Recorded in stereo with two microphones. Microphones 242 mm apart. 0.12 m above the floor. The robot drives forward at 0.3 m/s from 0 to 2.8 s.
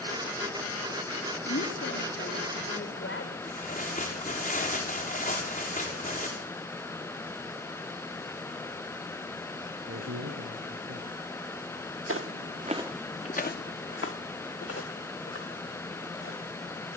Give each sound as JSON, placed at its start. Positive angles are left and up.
{"t": 1.4, "sound": "a woman speaking", "side_deg": 60, "distance_m": 8.0}
{"t": 3.4, "sound": "tearing paper", "side_deg": 35, "distance_m": 7.0}
{"t": 9.9, "sound": "a man speaking", "side_deg": -80, "distance_m": 8.0}
{"t": 12.1, "sound": "footsteps", "side_deg": -65, "distance_m": 0.9}